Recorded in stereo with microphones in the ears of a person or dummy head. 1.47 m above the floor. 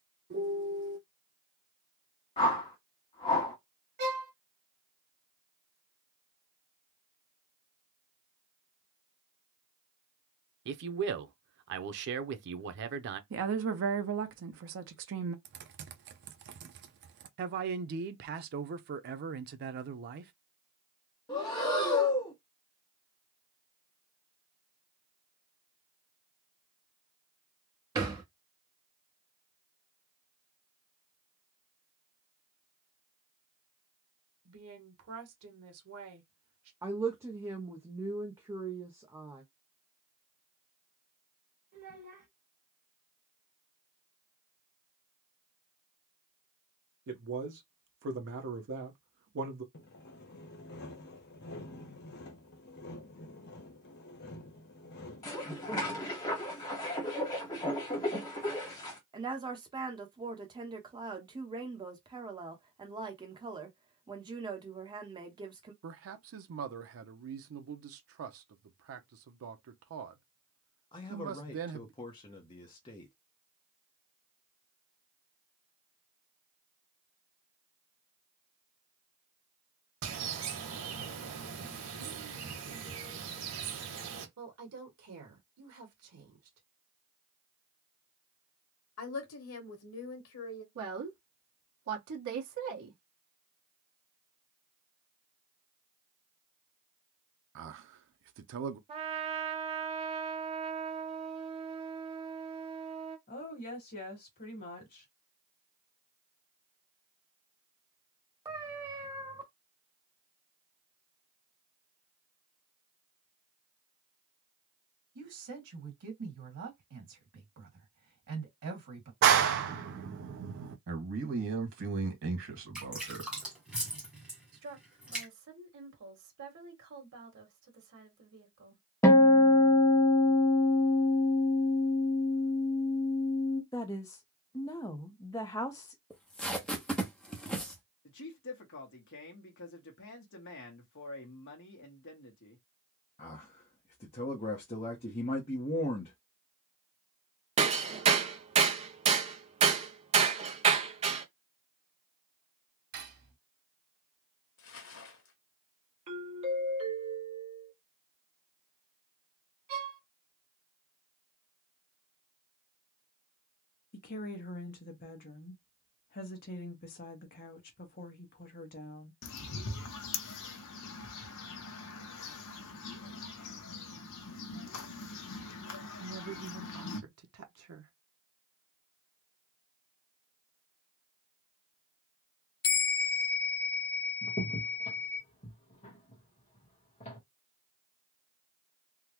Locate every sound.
0.3 s a piano: 60° right (ahead or behind), 1.7 m
2.4 s a whoosh: 30° left (ahead or behind), 1.6 m
4.0 s a violin: 50° right (ahead or behind), 1.5 m
10.7 s a man speaking: 60° right (ahead or behind), 0.7 m
13.3 s a woman speaking: 70° right (ahead or behind), 0.9 m
15.4 s typing on a keyboard: 55° right (ahead or behind), 0.6 m
17.4 s a man speaking: 55° right (ahead or behind), 0.7 m
21.3 s breathing: 25° left (ahead or behind), 1.1 m
27.9 s a thud: 20° right (ahead or behind), 1.0 m
34.5 s a woman speaking: 80° right, 1.5 m
36.8 s a woman speaking: 10° right (ahead or behind), 0.6 m
41.7 s a child speaking: 45° right (ahead or behind), 1.3 m
47.1 s a man speaking: 60° right (ahead or behind), 1.1 m
49.7 s sawing: 50° left (ahead or behind), 0.8 m
55.2 s dishes clattering: 20° left (ahead or behind), 1.0 m
59.1 s a woman speaking: 20° right (ahead or behind), 0.9 m
65.8 s a man speaking: 70° right (ahead or behind), 0.8 m
70.9 s a man speaking: 25° left (ahead or behind), 0.9 m
80.0 s a bird: 70° right (ahead or behind), 1.5 m
84.4 s a woman speaking: 85° right, 1.6 m
89.0 s a woman speaking: 75° left (ahead or behind), 1.2 m
90.8 s a woman speaking: 75° right (ahead or behind), 1.5 m
97.5 s a man speaking: 65° right (ahead or behind), 0.6 m
98.9 s a trumpet: 30° right (ahead or behind), 0.9 m
103.3 s a woman speaking: 40° left (ahead or behind), 1.6 m
108.5 s a cat meowing: 20° right (ahead or behind), 1.2 m
115.2 s a woman speaking: 65° right (ahead or behind), 2 m
119.2 s a clap: 55° right (ahead or behind), 0.7 m
120.9 s a man speaking: 70° right (ahead or behind), 1.7 m
122.8 s dripping: 5° right (ahead or behind), 1.5 m
124.5 s a woman speaking: 65° right (ahead or behind), 1.8 m
129.0 s a guitar: 15° left (ahead or behind), 0.6 m
133.7 s a woman speaking: 20° left (ahead or behind), 0.8 m
136.1 s tape being pulled: 5° left (ahead or behind), 0.8 m
138.1 s a man speaking: 60° left (ahead or behind), 1.1 m
143.2 s a man speaking: 30° left (ahead or behind), 0.9 m
147.6 s hammering: 25° right (ahead or behind), 0.5 m
152.9 s cutlery clinking: 60° right (ahead or behind), 2 m
154.6 s crumpling: 65° left (ahead or behind), 1.2 m
156.1 s a doorbell: 30° right (ahead or behind), 1.1 m
159.7 s a violin: 45° right (ahead or behind), 1.2 m
163.9 s a woman speaking: 45° left (ahead or behind), 1.0 m
169.2 s a bird: 70° left (ahead or behind), 0.9 m
176.0 s a woman speaking: 75° right (ahead or behind), 1.0 m
182.6 s a bell: 55° left (ahead or behind), 1.5 m
184.2 s a crack: 30° left (ahead or behind), 1.3 m